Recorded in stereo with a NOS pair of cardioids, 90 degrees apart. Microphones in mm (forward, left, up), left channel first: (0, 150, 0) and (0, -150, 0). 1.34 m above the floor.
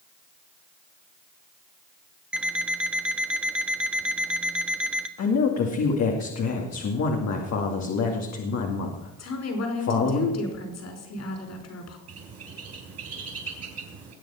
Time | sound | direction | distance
2.3 | an alarm clock | 5° right | 1.4 m
5.2 | a woman speaking | 60° left | 2.5 m
9.2 | a woman speaking | 60° left | 5 m
12.1 | a bird | 60° right | 5.5 m